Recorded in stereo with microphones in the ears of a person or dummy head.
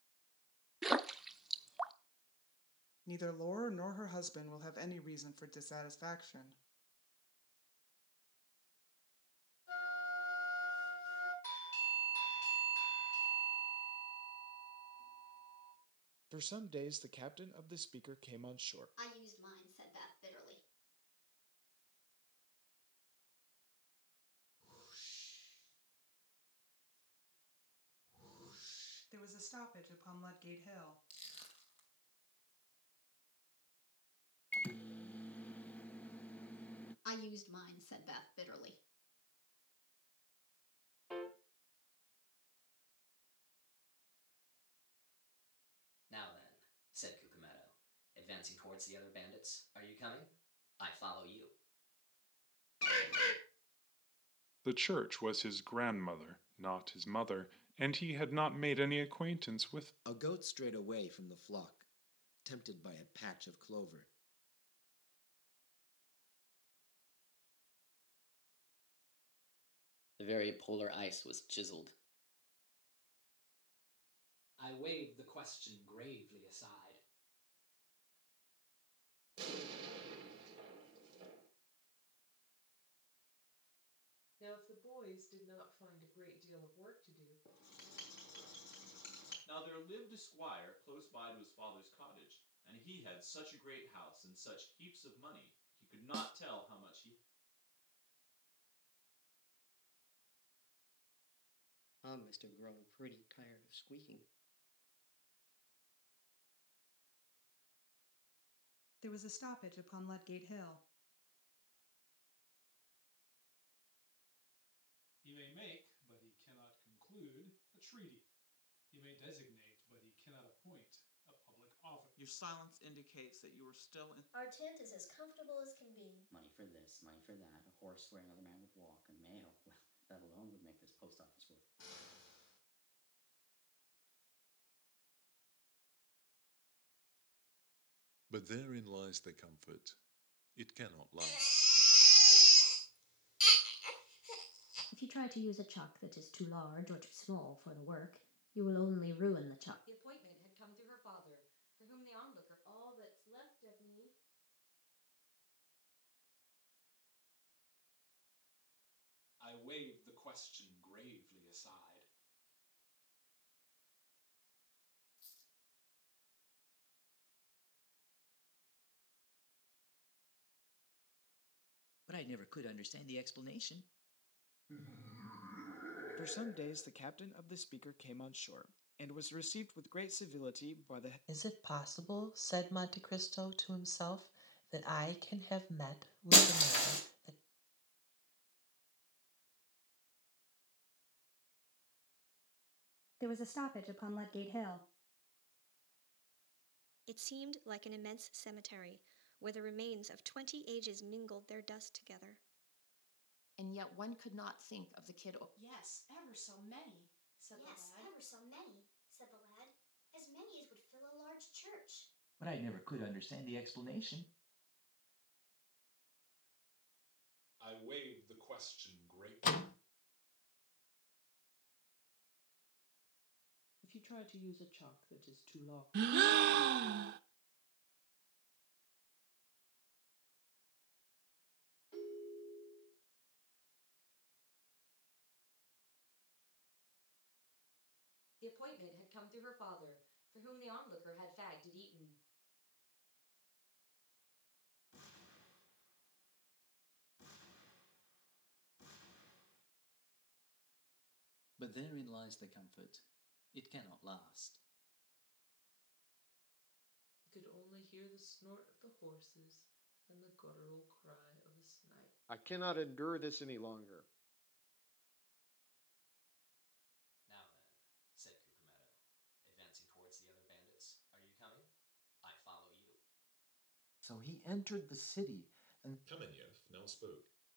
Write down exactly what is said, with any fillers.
Neither Laura nor her husband will have any reason for dissatisfaction. For some days, the captain of the Speaker came on shore. I used mine, said Beth bitterly. There was a stoppage upon Ludgate Hill. I used mine, said Beth bitterly. Now then, said Cucumetto, advancing towards the other bandits. Are you coming? I follow you. The church was his grandmother, not his mother, and he had not made any acquaintance with... A goat strayed away from the flock, tempted by a patch of clover. The very polar ice was chiseled. I waved the question gravely aside. Now, if the boys did not find a great deal of work to do... Now there lived a squire close by to his father's cottage, and he had such a great house and such heaps of money, he could not tell how much he... I must have grown pretty tired of squeaking. There was a stoppage upon Ludgate Hill. He may make, but he cannot conclude, a treaty. He may designate, but he cannot appoint a public office. Your silence indicates that you are still in... Our tent is as comfortable as can be. Money for this, money for that, a horse where another man would walk, and mail. Well, that alone would make this post office worth. But therein lies the comfort. It cannot last. If you try to use a chuck that is too large or too small for the work, you will only ruin the chuck. The appointment had come to her father, for whom the onlooker... All that's left of me... I waved the question gravely aside. But I never could understand the explanation. For some days the captain of the Speaker came on shore, and was received with great civility by the... Is it possible, said Monte Cristo to himself, that I can have met with the man that... There was a stoppage upon Ludgate Hill. It seemed like an immense cemetery, where the remains of twenty ages mingled their dust together. And yet one could not think of the kid... O yes, ever so many, said the lad. Yes, ever so many, said the lad. As many as would fill a large church. But I never could understand the explanation. I waved the question greatly. If you try to use a chuck that is too long... The appointment had come to her father, for whom the onlooker had fagged and eaten. But therein lies the comfort. It cannot last. He could only hear the snort of the horses and the guttural cry of a snipe. I cannot endure this any longer. Now then, said Cucumetto, advancing towards the other bandits. Are you coming? I follow you. So he entered the city, and... Kameniev now spoke.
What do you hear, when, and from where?
0.8 s a splash: 5° right (ahead or behind), 0.5 m
3.1 s a woman speaking: 20° left (ahead or behind), 1.4 m
9.7 s a flute: 70° left (ahead or behind), 7.5 m
11.4 s a doorbell: 15° left (ahead or behind), 3 m
16.3 s a man speaking: 25° right (ahead or behind), 0.6 m
19.0 s a woman speaking: 85° left, 8.5 m
24.6 s a whoosh: 25° left (ahead or behind), 7.5 m
29.1 s a woman speaking: 15° left (ahead or behind), 6.5 m
31.1 s crushing: 35° left (ahead or behind), 2.5 m
34.5 s a microwave: 10° left (ahead or behind), 0.6 m
37.0 s a woman speaking: 80° left, 2.5 m
41.1 s a piano: centre (ahead or behind), 0.9 m
46.1 s a man speaking: 40° left (ahead or behind), 7.5 m
52.8 s a bird: 75° left (ahead or behind), 2 m
54.6 s a man speaking: centre (ahead or behind), 0.8 m
60.0 s a man speaking: 65° left (ahead or behind), 1.2 m
70.2 s a man speaking: 30° left (ahead or behind), 0.9 m
74.6 s a man speaking: 35° left (ahead or behind), 3.5 m
79.4 s an explosion: 25° right (ahead or behind), 4 m
84.4 s a woman speaking: 45° left (ahead or behind), 6 m
87.5 s writing: 65° left (ahead or behind), 4 m
89.5 s a man speaking: 45° left (ahead or behind), 6.5 m
96.1 s a snare drum: 30° right (ahead or behind), 0.9 m
102.0 s a man speaking: 55° left (ahead or behind), 1.5 m
109.0 s a woman speaking: 75° left (ahead or behind), 1.2 m
115.2 s a man speaking: 40° left (ahead or behind), 8 m
122.2 s a woman speaking: 80° left, 1.3 m
124.3 s a woman speaking: 65° left (ahead or behind), 5 m
126.3 s a man speaking: 10° left (ahead or behind), 2.5 m
131.8 s an explosion: 75° left (ahead or behind), 3 m
138.3 s a man speaking: 45° right (ahead or behind), 0.6 m
141.2 s a baby crying: 40° left (ahead or behind), 3 m
144.9 s a woman speaking: 85° left, 1.3 m
149.9 s a woman speaking: 80° left, 5 m
152.7 s a woman speaking: 65° left (ahead or behind), 4.5 m
159.4 s a man speaking: 20° left (ahead or behind), 6.5 m
165.2 s a dropped coin: 80° left, 5.5 m
172.1 s a man speaking: 65° left (ahead or behind), 1.0 m
174.7 s laughter: 10° left (ahead or behind), 2.5 m
176.2 s a man speaking: 35° left (ahead or behind), 0.5 m
181.3 s a woman speaking: 15° left (ahead or behind), 1.3 m
186.3 s breaking glass: 35° left (ahead or behind), 3.5 m
193.2 s a woman speaking: 15° left (ahead or behind), 1.3 m
197.1 s a woman speaking: 60° right (ahead or behind), 0.7 m
203.6 s a woman speaking: 85° left, 1.3 m
205.6 s a woman speaking: 35° left (ahead or behind), 7 m
207.5 s a woman speaking: 85° left, 7.5 m
212.4 s a man speaking: 10° left (ahead or behind), 1.5 m
217.6 s a man speaking: 20° right (ahead or behind), 4 m
219.4 s a door slam: 45° left (ahead or behind), 1.1 m
223.8 s a woman speaking: 40° left (ahead or behind), 1.1 m
225.9 s a gasp: 50° right (ahead or behind), 0.8 m
231.9 s a ringtone: 30° left (ahead or behind), 5 m
238.4 s a woman speaking: 85° left, 6 m
244.9 s an explosion: 70° left (ahead or behind), 5.5 m
251.6 s a man speaking: 30° left (ahead or behind), 1.9 m
257.3 s a woman speaking: 70° left (ahead or behind), 5 m
262.3 s a man speaking: 10° left (ahead or behind), 0.7 m
267.3 s a man speaking: 30° left (ahead or behind), 9 m
274.0 s a man speaking: 10° left (ahead or behind), 1.2 m
276.1 s a man speaking: 35° right (ahead or behind), 4.5 m